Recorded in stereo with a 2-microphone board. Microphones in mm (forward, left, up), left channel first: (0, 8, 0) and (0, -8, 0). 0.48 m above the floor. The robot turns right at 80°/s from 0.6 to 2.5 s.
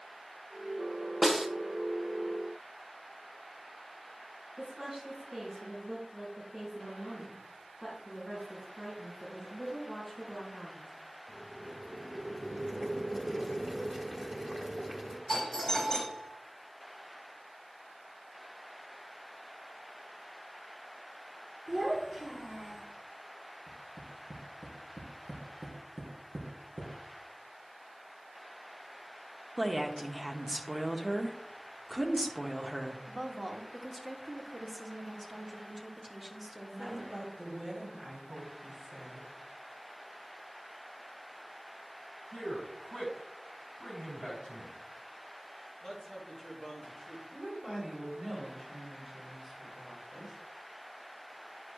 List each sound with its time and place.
1.2 s a snare drum: 10° right (ahead or behind), 0.8 m; by 1.5 s 30° right (ahead or behind), 0.8 m
4.6 s a woman speaking: 15° right (ahead or behind), 4.5 m
11.3 s boiling: 45° right (ahead or behind), 1.2 m
15.3 s a doorbell: 20° left (ahead or behind), 3.5 m
21.7 s a child speaking: 35° right (ahead or behind), 4 m
23.7 s tapping: 15° right (ahead or behind), 2.5 m
29.6 s a woman speaking: 15° right (ahead or behind), 0.9 m
33.1 s a woman speaking: 20° right (ahead or behind), 1.1 m
36.7 s a woman speaking: 45° right (ahead or behind), 3 m
42.3 s a man speaking: 55° left (ahead or behind), 4.5 m
45.8 s a woman speaking: 30° left (ahead or behind), 3 m
47.3 s a woman speaking: 40° right (ahead or behind), 3 m